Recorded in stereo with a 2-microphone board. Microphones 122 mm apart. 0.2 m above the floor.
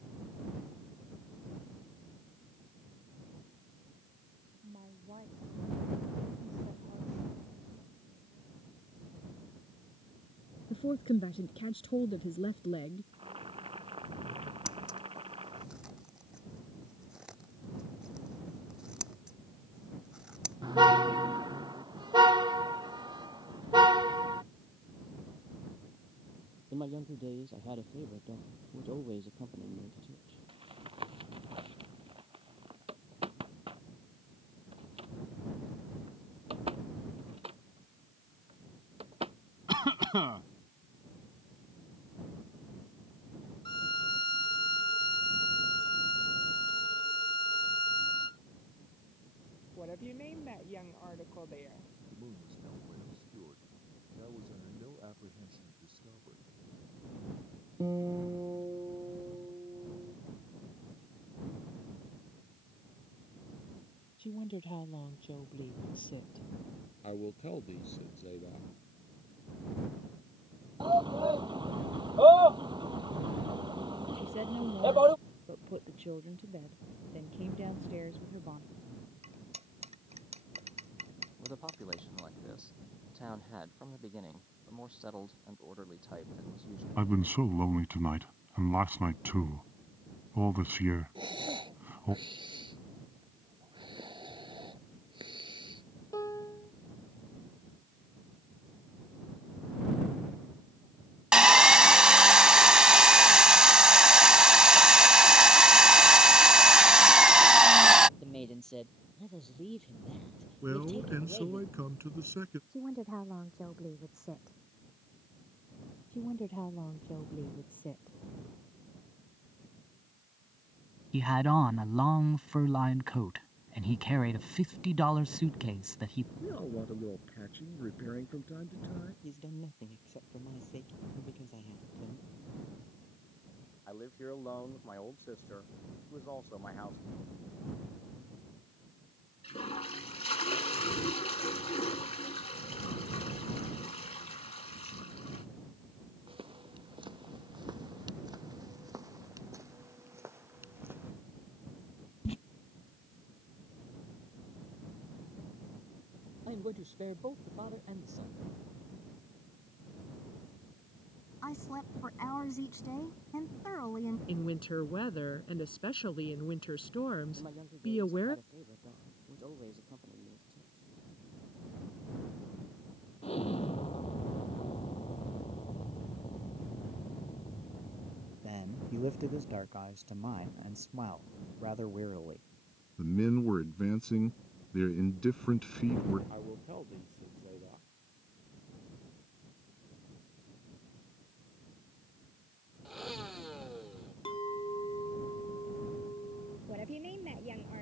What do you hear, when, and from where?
4.6 s a woman speaking: 75° right (ahead or behind)
10.7 s a woman speaking: 50° left (ahead or behind)
13.1 s boiling: 50° right (ahead or behind)
14.7 s scissors: 5° right (ahead or behind)
20.6 s a car horn: 35° right (ahead or behind)
26.7 s a man speaking: 45° right (ahead or behind)
30.5 s tapping: 50° right (ahead or behind)
32.9 s a door slam: 55° right (ahead or behind)
39.7 s a cough: 40° right (ahead or behind)
43.6 s a violin: 40° left (ahead or behind)
49.8 s a woman speaking: 10° left (ahead or behind)
52.1 s a man speaking: 45° right (ahead or behind)
57.8 s a guitar: 30° right (ahead or behind)
64.2 s a woman speaking: 45° left (ahead or behind)
67.0 s a man speaking: 65° left (ahead or behind)
70.8 s a shout: 40° right (ahead or behind)
74.2 s a woman speaking: 70° right (ahead or behind)
79.2 s cutlery clinking: 60° right (ahead or behind)
81.4 s a man speaking: 10° right (ahead or behind)
87.0 s a man speaking: 15° right (ahead or behind)
91.2 s breathing: 40° right (ahead or behind)
96.1 s a piano: 25° left (ahead or behind)
101.3 s sawing: 5° right (ahead or behind)
108.2 s a man speaking: 5° left (ahead or behind)
110.6 s a man speaking: 20° right (ahead or behind)
112.7 s a woman speaking: 5° right (ahead or behind)
116.1 s a woman speaking: 15° left (ahead or behind)
121.1 s a man speaking: 5° right (ahead or behind)
126.4 s a man speaking: 15° left (ahead or behind)
129.2 s a man speaking: 65° left (ahead or behind)
133.9 s a man speaking: 20° left (ahead or behind)
139.4 s a toilet flushing: 60° left (ahead or behind)
146.3 s footsteps: 45° right (ahead or behind); by 151.1 s 15° right (ahead or behind)
152.2 s a squeak: 60° left (ahead or behind)
156.5 s a man speaking: 70° right (ahead or behind)
161.4 s a woman speaking: 25° left (ahead or behind)
164.3 s a woman speaking: 45° left (ahead or behind)
167.4 s a man speaking: 45° right (ahead or behind)
173.2 s an explosion: 55° left (ahead or behind)
178.4 s a man speaking: 60° right (ahead or behind)
183.0 s a man speaking: 5° left (ahead or behind)
186.3 s a man speaking: 85° right
192.8 s a blender: 5° right (ahead or behind)
194.2 s a clink: 50° left (ahead or behind)
196.7 s a woman speaking: 70° right (ahead or behind)